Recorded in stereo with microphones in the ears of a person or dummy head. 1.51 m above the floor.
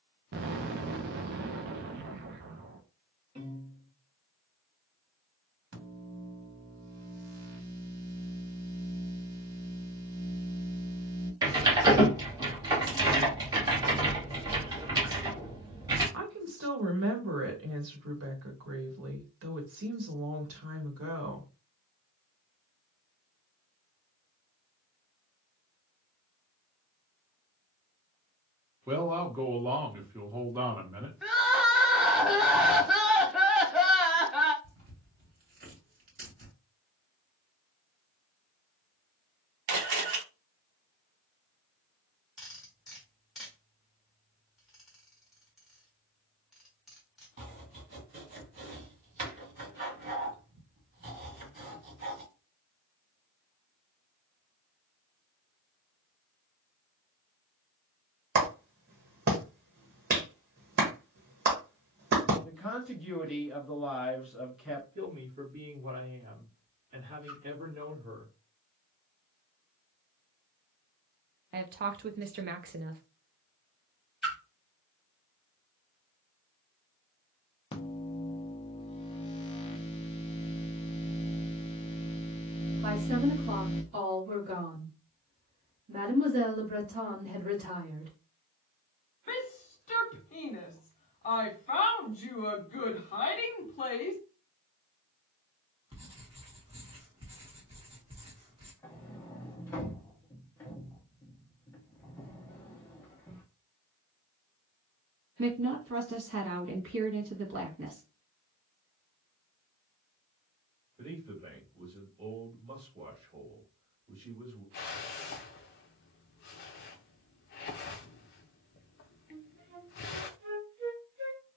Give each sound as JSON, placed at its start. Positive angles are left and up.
{"t": 0.3, "sound": "an explosion", "side_deg": -55, "distance_m": 0.6}
{"t": 3.4, "sound": "a piano", "side_deg": -20, "distance_m": 1.1}
{"t": 5.7, "sound": "a microwave", "side_deg": -55, "distance_m": 2.0}
{"t": 11.4, "sound": "typing on a keyboard", "side_deg": -20, "distance_m": 1.1}
{"t": 16.1, "sound": "a woman speaking", "side_deg": -70, "distance_m": 1.4}
{"t": 28.9, "sound": "a man speaking", "side_deg": -15, "distance_m": 1.0}
{"t": 31.2, "sound": "crying", "side_deg": -5, "distance_m": 0.6}
{"t": 34.6, "sound": "tearing paper", "side_deg": -50, "distance_m": 2.5}
{"t": 39.7, "sound": "a camera shutter", "side_deg": -55, "distance_m": 0.9}
{"t": 42.4, "sound": "cutlery clinking", "side_deg": 0, "distance_m": 1.1}
{"t": 47.4, "sound": "chopping", "side_deg": -40, "distance_m": 1.7}
{"t": 58.4, "sound": "a clap", "side_deg": -50, "distance_m": 1.0}
{"t": 62.4, "sound": "a man speaking", "side_deg": -5, "distance_m": 1.4}
{"t": 65.0, "sound": "a man speaking", "side_deg": -50, "distance_m": 1.5}
{"t": 67.3, "sound": "a splash", "side_deg": -15, "distance_m": 0.9}
{"t": 71.5, "sound": "a woman speaking", "side_deg": -45, "distance_m": 0.5}
{"t": 74.2, "sound": "a splash", "side_deg": 0, "distance_m": 1.5}
{"t": 77.7, "sound": "a microwave", "side_deg": 20, "distance_m": 0.6}
{"t": 82.8, "sound": "a woman speaking", "side_deg": -50, "distance_m": 1.6}
{"t": 89.3, "sound": "a shout", "side_deg": 30, "distance_m": 0.9}
{"t": 95.9, "sound": "writing", "side_deg": -15, "distance_m": 1.0}
{"t": 98.8, "sound": "a sliding door", "side_deg": 15, "distance_m": 0.7}
{"t": 105.4, "sound": "a woman speaking", "side_deg": -65, "distance_m": 1.7}
{"t": 111.0, "sound": "a man speaking", "side_deg": -30, "distance_m": 1.8}
{"t": 114.7, "sound": "a whoosh", "side_deg": 50, "distance_m": 0.5}
{"t": 119.3, "sound": "a flute", "side_deg": -50, "distance_m": 1.5}